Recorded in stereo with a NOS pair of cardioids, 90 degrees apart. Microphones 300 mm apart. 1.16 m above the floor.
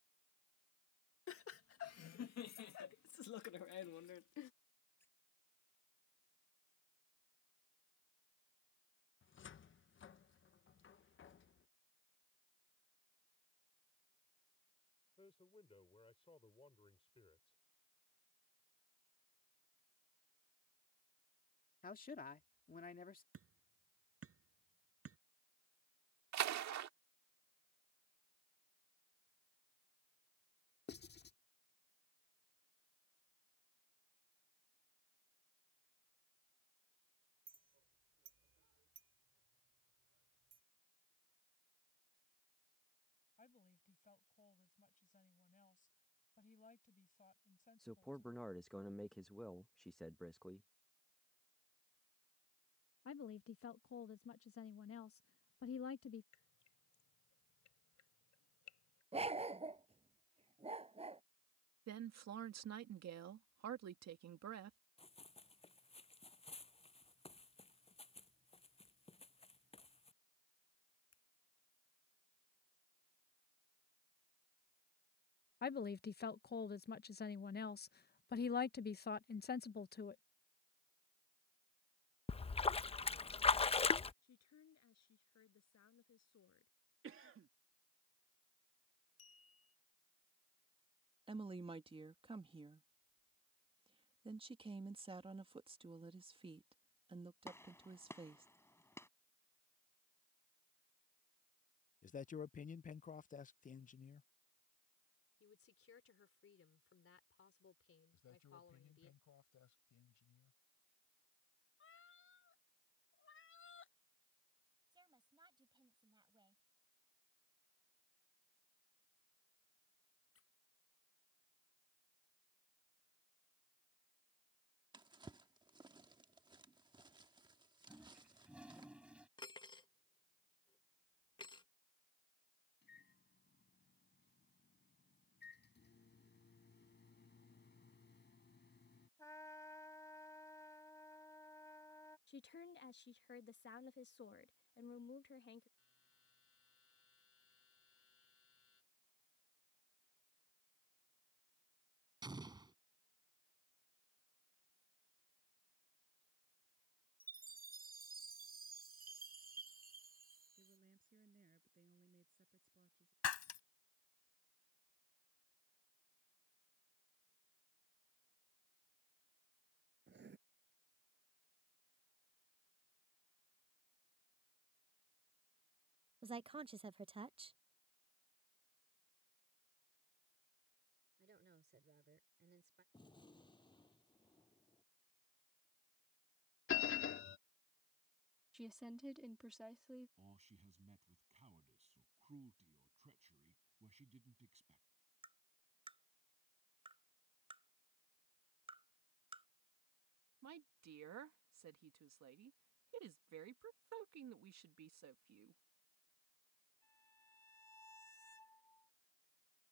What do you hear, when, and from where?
1.3 s laughter: 45° left; by 4.5 s 80° left
5.0 s a squeak: 5° left
9.2 s a cupboard door: 40° left
15.2 s a man speaking: 20° left
21.8 s a man speaking: 30° left
23.3 s hammering: 50° right
26.3 s a splash: 70° right
30.9 s writing: 35° left
37.5 s a clink: 45° right
43.4 s a woman speaking: 25° left
47.8 s a man speaking: straight ahead
53.0 s a woman speaking: 50° left
56.3 s dripping: 60° left
59.1 s a dog barking: 20° right
61.9 s a woman speaking: 60° right
65.0 s running footsteps: 20° left
71.1 s a finger snap: 45° left
75.6 s a woman speaking: 35° left
82.3 s a splash: 20° left
84.2 s a woman speaking: 60° left
87.0 s a cough: 45° right
89.2 s a clink: 50° left
91.3 s a woman speaking: 20° right
97.5 s a gunshot: 10° left
102.0 s a man speaking: 25° left
105.4 s a woman speaking: 45° left
108.1 s a man speaking: 70° left
111.8 s a cat meowing: 40° left
114.9 s a woman speaking: 15° right
120.3 s a squeak: 50° left
124.9 s a drawer: 15° right
127.9 s a toilet flushing: 5° right
129.4 s cutlery clinking: 15° left
132.8 s a microwave: 35° left
139.2 s a trumpet: 10° left
142.3 s a woman speaking: 35° left
145.8 s a buzzer: 45° left
152.2 s an explosion: 15° right
157.2 s a chime: 30° right
160.6 s a woman speaking: 25° right
163.2 s breaking glass: 55° left
170.1 s writing: 35° right
176.2 s a woman speaking: 20° right
181.2 s a woman speaking: 35° right
182.9 s a gunshot: 15° left
186.7 s a bell: 45° left
188.5 s a woman speaking: straight ahead
190.2 s a man speaking: 20° right
195.2 s tapping: 20° right
200.4 s a woman speaking: 65° right
206.8 s a violin: 10° left